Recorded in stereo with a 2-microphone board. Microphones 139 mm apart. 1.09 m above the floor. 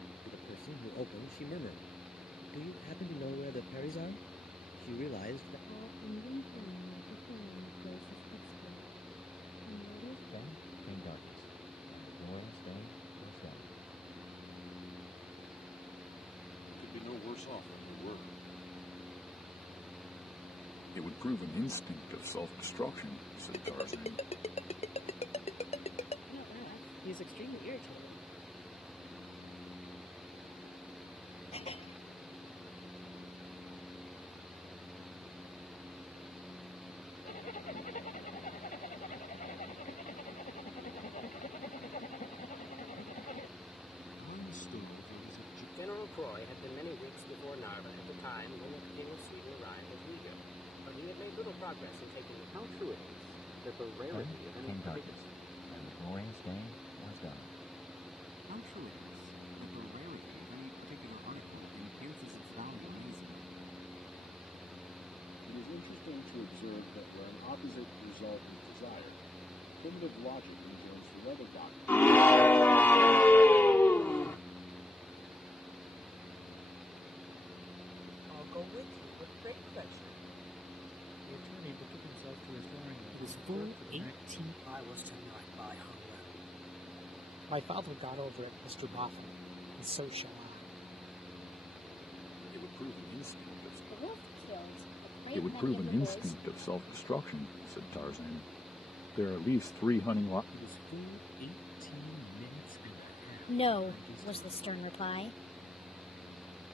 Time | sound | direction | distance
0.2 | a man speaking | 90° left | ?
5.7 | a woman speaking | 50° left (ahead or behind) | ?
10.3 | a man speaking | 45° left (ahead or behind) | ?
16.7 | a man speaking | 55° left (ahead or behind) | ?
20.9 | a man speaking | 20° left (ahead or behind) | ?
23.5 | a ringtone | 50° left (ahead or behind) | ?
26.3 | a woman speaking | 85° left | ?
31.5 | dishes clattering | 45° left (ahead or behind) | ?
37.2 | a zipper | 70° left (ahead or behind) | ?
44.2 | a man speaking | 65° left (ahead or behind) | ?
45.8 | a man speaking | 20° left (ahead or behind) | ?
52.5 | a man speaking | 20° right (ahead or behind) | ?
54.1 | a man speaking | 20° left (ahead or behind) | ?
58.5 | a man speaking | 65° right (ahead or behind) | ?
65.5 | a man speaking | 80° left | ?
71.9 | a scream | 15° left (ahead or behind) | ?
78.3 | a woman speaking | 25° right (ahead or behind) | ?
81.3 | a man speaking | 15° right (ahead or behind) | ?
83.1 | a man speaking | 60° right (ahead or behind) | ?
84.6 | a man speaking | 15° right (ahead or behind) | ?
87.5 | a man speaking | 45° right (ahead or behind) | ?
92.5 | a man speaking | 20° left (ahead or behind) | ?
93.9 | a woman speaking | 45° left (ahead or behind) | ?
95.3 | a man speaking | 20° left (ahead or behind) | ?
100.5 | a man speaking | 85° left | ?
103.5 | a woman speaking | 45° left (ahead or behind) | ?